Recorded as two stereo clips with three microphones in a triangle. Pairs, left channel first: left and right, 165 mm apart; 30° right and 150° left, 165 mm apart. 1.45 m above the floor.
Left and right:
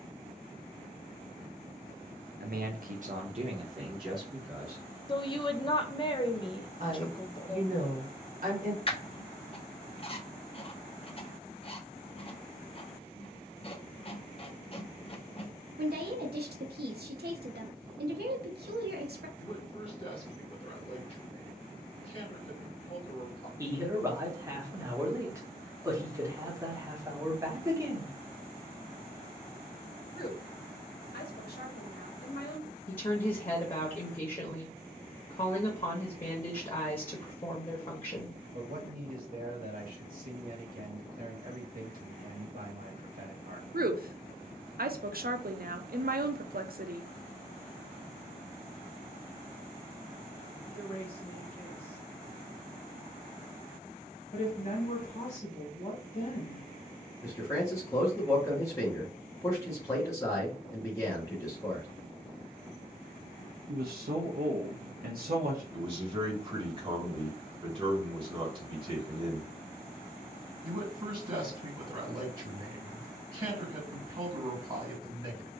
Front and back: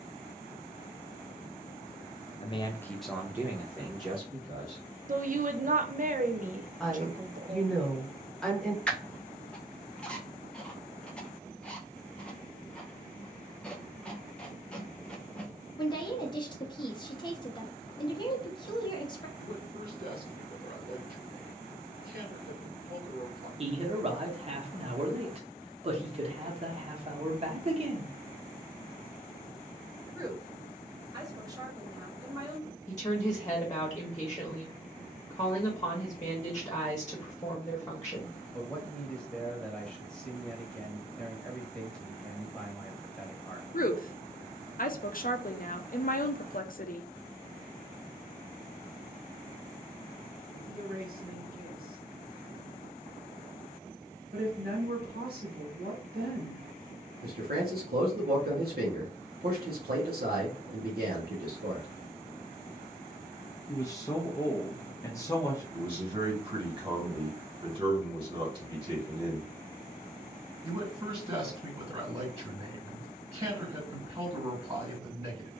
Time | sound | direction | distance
2.4 | a man speaking | 80° right | 0.5 m
5.1 | a woman speaking | 140° left | 0.5 m
6.8 | a woman speaking | 115° right | 1.2 m
8.9 | a squeak | 50° left | 0.6 m
15.8 | a woman speaking | 95° right | 1.0 m
19.4 | a man speaking | 140° left | 1.3 m
23.6 | a man speaking | 160° right | 1.2 m
30.1 | a woman speaking | 85° left | 1.2 m
32.9 | a woman speaking | 35° left | 0.8 m
38.5 | a man speaking | 115° right | 1.3 m
43.7 | a woman speaking | 65° right | 0.6 m
50.5 | a man speaking | 165° left | 1.4 m
54.3 | a woman speaking | 130° left | 1.7 m
57.2 | a man speaking | 160° left | 1.0 m
63.7 | a man speaking | 100° right | 0.7 m
65.7 | a man speaking | 150° right | 1.7 m
70.6 | a man speaking | 145° right | 1.9 m